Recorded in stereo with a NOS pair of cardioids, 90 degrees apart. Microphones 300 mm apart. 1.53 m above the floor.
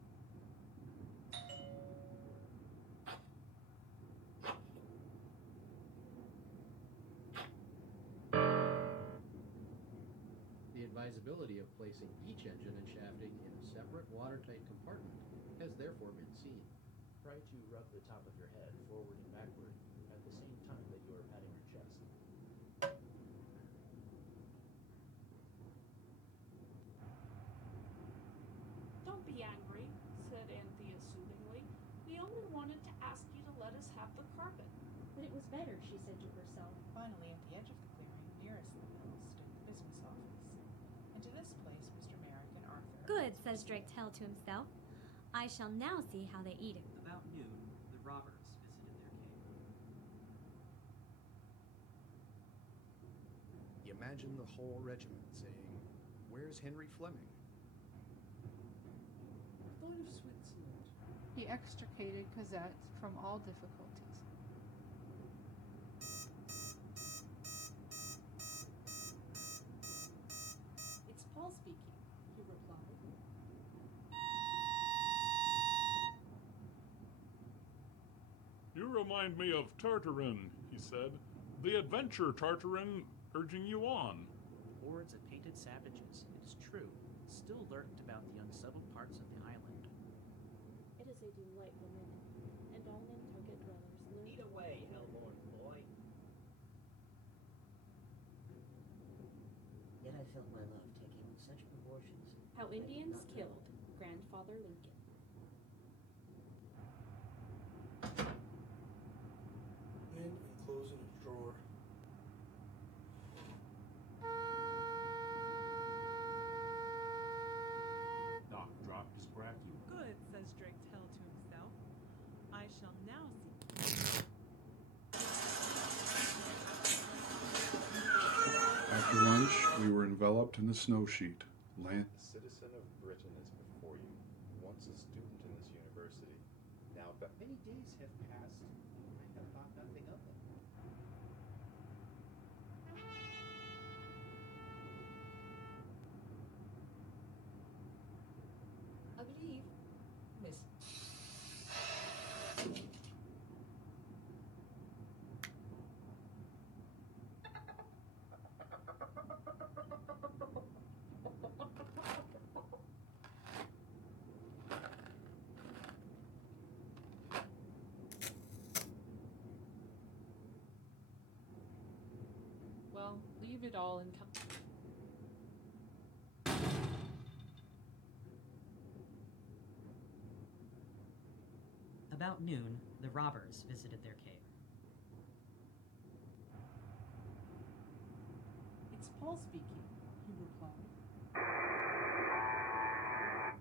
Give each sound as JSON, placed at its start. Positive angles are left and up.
{"t": 1.3, "sound": "a bell", "azimuth_deg": -55, "distance_m": 1.2}
{"t": 3.1, "sound": "a zipper", "azimuth_deg": -50, "distance_m": 1.9}
{"t": 8.3, "sound": "a piano", "azimuth_deg": -50, "distance_m": 1.1}
{"t": 10.7, "sound": "a man speaking", "azimuth_deg": -35, "distance_m": 1.1}
{"t": 17.2, "sound": "a man speaking", "azimuth_deg": 10, "distance_m": 1.0}
{"t": 22.8, "sound": "tapping", "azimuth_deg": -25, "distance_m": 3.0}
{"t": 29.1, "sound": "a woman speaking", "azimuth_deg": -20, "distance_m": 2.5}
{"t": 35.2, "sound": "a woman speaking", "azimuth_deg": -15, "distance_m": 1.4}
{"t": 37.0, "sound": "a woman speaking", "azimuth_deg": -15, "distance_m": 3.5}
{"t": 43.1, "sound": "a woman speaking", "azimuth_deg": -55, "distance_m": 0.9}
{"t": 47.0, "sound": "a man speaking", "azimuth_deg": -50, "distance_m": 4.0}
{"t": 53.8, "sound": "a man speaking", "azimuth_deg": 5, "distance_m": 1.1}
{"t": 59.7, "sound": "a woman speaking", "azimuth_deg": -40, "distance_m": 3.0}
{"t": 61.4, "sound": "a woman speaking", "azimuth_deg": -10, "distance_m": 1.1}
{"t": 66.0, "sound": "an alarm clock", "azimuth_deg": -60, "distance_m": 2.5}
{"t": 71.1, "sound": "a woman speaking", "azimuth_deg": -15, "distance_m": 1.8}
{"t": 74.1, "sound": "a violin", "azimuth_deg": -65, "distance_m": 0.6}
{"t": 78.8, "sound": "a man speaking", "azimuth_deg": 60, "distance_m": 0.6}
{"t": 84.8, "sound": "a man speaking", "azimuth_deg": -60, "distance_m": 0.9}
{"t": 91.0, "sound": "a woman speaking", "azimuth_deg": -35, "distance_m": 4.0}
{"t": 94.2, "sound": "a man speaking", "azimuth_deg": -30, "distance_m": 4.0}
{"t": 100.0, "sound": "a man speaking", "azimuth_deg": -30, "distance_m": 3.5}
{"t": 102.5, "sound": "a woman speaking", "azimuth_deg": -20, "distance_m": 1.8}
{"t": 108.0, "sound": "a door slam", "azimuth_deg": -45, "distance_m": 2.5}
{"t": 110.1, "sound": "a drawer", "azimuth_deg": -20, "distance_m": 3.0}
{"t": 114.2, "sound": "a flute", "azimuth_deg": -15, "distance_m": 0.5}
{"t": 118.5, "sound": "a man speaking", "azimuth_deg": -10, "distance_m": 3.5}
{"t": 119.9, "sound": "a woman speaking", "azimuth_deg": -45, "distance_m": 1.0}
{"t": 123.6, "sound": "tearing paper", "azimuth_deg": -30, "distance_m": 0.6}
{"t": 125.1, "sound": "a baby crying", "azimuth_deg": -45, "distance_m": 1.5}
{"t": 128.9, "sound": "a man speaking", "azimuth_deg": -30, "distance_m": 1.3}
{"t": 132.1, "sound": "a man speaking", "azimuth_deg": -30, "distance_m": 4.0}
{"t": 137.4, "sound": "a man speaking", "azimuth_deg": -30, "distance_m": 2.5}
{"t": 142.8, "sound": "a trumpet", "azimuth_deg": -25, "distance_m": 1.9}
{"t": 149.2, "sound": "a woman speaking", "azimuth_deg": -15, "distance_m": 3.0}
{"t": 150.8, "sound": "a pop", "azimuth_deg": -55, "distance_m": 2.0}
{"t": 155.4, "sound": "a finger snap", "azimuth_deg": -50, "distance_m": 0.6}
{"t": 157.4, "sound": "laughter", "azimuth_deg": -35, "distance_m": 3.0}
{"t": 161.8, "sound": "a rattle", "azimuth_deg": -65, "distance_m": 0.8}
{"t": 168.1, "sound": "tape being pulled", "azimuth_deg": 35, "distance_m": 0.6}
{"t": 172.9, "sound": "a woman speaking", "azimuth_deg": -15, "distance_m": 1.3}
{"t": 174.3, "sound": "a camera shutter", "azimuth_deg": 0, "distance_m": 3.0}
{"t": 176.4, "sound": "a door slam", "azimuth_deg": 0, "distance_m": 1.1}
{"t": 182.1, "sound": "a man speaking", "azimuth_deg": 45, "distance_m": 0.9}
{"t": 188.9, "sound": "a woman speaking", "azimuth_deg": -10, "distance_m": 5.0}
{"t": 191.3, "sound": "a buzzer", "azimuth_deg": -10, "distance_m": 3.0}